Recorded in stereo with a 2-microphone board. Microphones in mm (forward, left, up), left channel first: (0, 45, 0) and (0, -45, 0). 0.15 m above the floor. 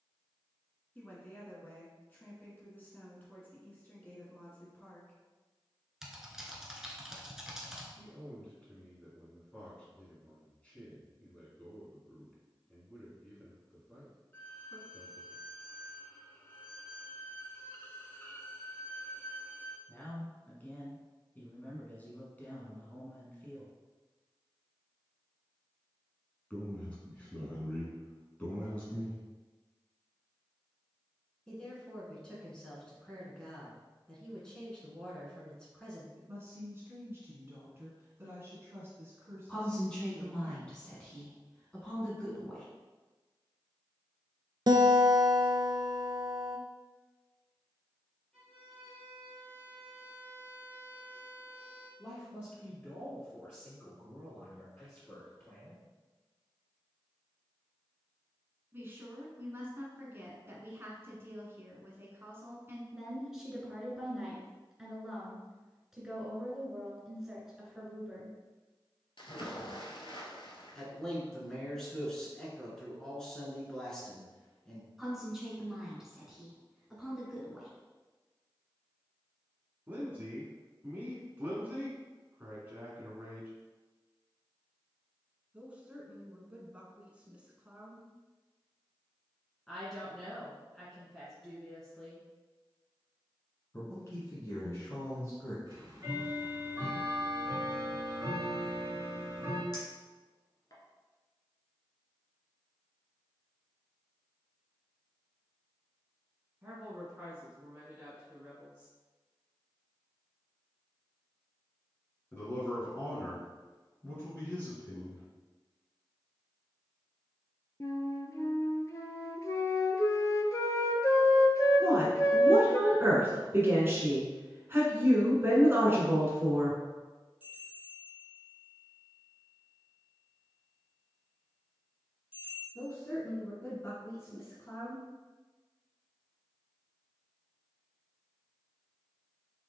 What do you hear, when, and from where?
0.9 s a woman speaking: 20° left (ahead or behind), 1.6 m
6.0 s typing on a keyboard: 5° right (ahead or behind), 0.9 m
8.0 s a man speaking: 10° left (ahead or behind), 1.7 m
14.3 s a violin: 25° left (ahead or behind), 0.6 m
19.9 s a man speaking: 20° left (ahead or behind), 1.2 m
26.5 s a man speaking: 15° left (ahead or behind), 1.3 m
31.5 s a woman speaking: 10° left (ahead or behind), 1.6 m
36.1 s a woman speaking: 25° right (ahead or behind), 1.9 m
39.5 s a woman speaking: 10° left (ahead or behind), 1.1 m
44.7 s a guitar: 55° right (ahead or behind), 0.5 m
48.3 s a violin: 10° left (ahead or behind), 2 m
52.0 s a man speaking: 25° left (ahead or behind), 2 m
58.7 s a woman speaking: 25° right (ahead or behind), 1.2 m
62.9 s a woman speaking: 5° right (ahead or behind), 1.5 m
69.2 s a splash: 70° left (ahead or behind), 0.8 m
70.8 s a man speaking: 5° left (ahead or behind), 1.6 m
75.0 s a woman speaking: 5° right (ahead or behind), 1.6 m
79.9 s a man speaking: 25° right (ahead or behind), 1.2 m
85.5 s a woman speaking: 15° right (ahead or behind), 1.1 m
89.7 s a woman speaking: 5° left (ahead or behind), 1.7 m
93.7 s a man speaking: 30° left (ahead or behind), 1.5 m
95.7 s ticking: 40° right (ahead or behind), 2.0 m
99.7 s a clink: 50° left (ahead or behind), 1.4 m
106.6 s a woman speaking: 20° right (ahead or behind), 1.5 m
112.3 s a man speaking: 25° left (ahead or behind), 1.8 m
117.8 s a flute: 40° left (ahead or behind), 0.5 m
121.8 s a woman speaking: 25° right (ahead or behind), 1.4 m
127.4 s a bell: 15° right (ahead or behind), 2.0 m
132.8 s a woman speaking: 30° left (ahead or behind), 1.3 m